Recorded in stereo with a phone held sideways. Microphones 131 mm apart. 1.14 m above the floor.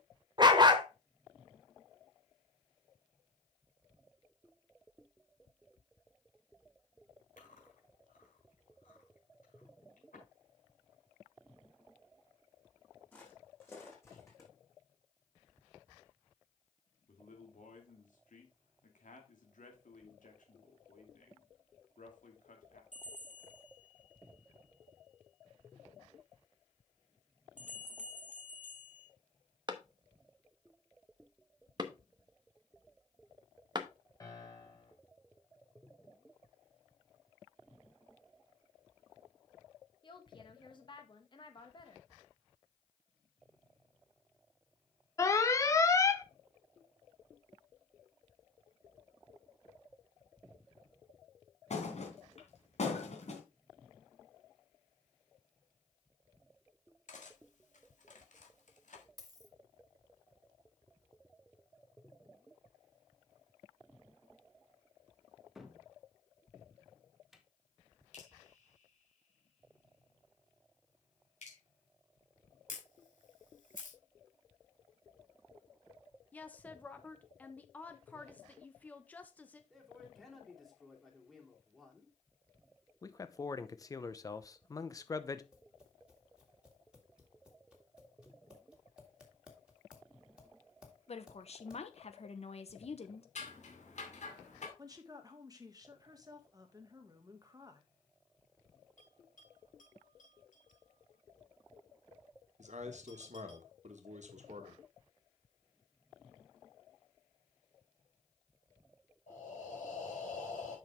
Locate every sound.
0.4 s a dog barking: 35° right (ahead or behind), 0.9 m
7.4 s chewing: 85° left, 4.5 m
13.1 s footsteps: 15° left (ahead or behind), 4 m; by 14.5 s 25° left (ahead or behind), 4 m
17.1 s a man speaking: 80° left, 2 m
22.9 s a bell: 70° right (ahead or behind), 1.3 m
29.7 s a clap: 35° right (ahead or behind), 1.0 m
34.2 s a piano: 25° left (ahead or behind), 2 m
40.0 s a woman speaking: 35° left (ahead or behind), 1.4 m
45.2 s an alarm: 25° left (ahead or behind), 0.7 m
51.7 s a thud: 55° left (ahead or behind), 2.5 m
57.1 s cutlery clinking: 70° left (ahead or behind), 1.7 m
59.2 s a dropped coin: 30° right (ahead or behind), 1.5 m
65.5 s a cupboard door: centre (ahead or behind), 1.1 m
68.1 s dripping: 65° left (ahead or behind), 3.5 m
72.7 s a camera shutter: 75° left (ahead or behind), 2.5 m
76.3 s a woman speaking: 10° left (ahead or behind), 1.0 m
79.7 s a man speaking: centre (ahead or behind), 2.5 m
83.0 s a man speaking: 25° left (ahead or behind), 0.7 m
85.5 s tapping: 5° right (ahead or behind), 2.0 m
91.1 s a woman speaking: 55° left (ahead or behind), 0.9 m
93.3 s scissors: 65° left (ahead or behind), 2.5 m
94.8 s a woman speaking: 30° right (ahead or behind), 1.5 m
99.0 s a bell: 80° left, 3.5 m
102.6 s a man speaking: 65° right (ahead or behind), 1.5 m
109.3 s breathing: 75° left (ahead or behind), 5.5 m